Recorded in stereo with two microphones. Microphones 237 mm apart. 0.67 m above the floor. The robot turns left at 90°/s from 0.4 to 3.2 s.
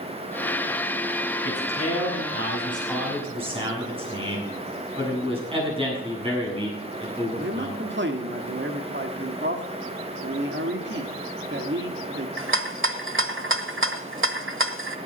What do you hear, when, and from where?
1.4 s a man speaking: 135° left, 7.5 m; by 7.8 s 25° right, 7.5 m
7.4 s a man speaking: 50° right (ahead or behind), 1.7 m
12.4 s a rattle: 60° right (ahead or behind), 0.9 m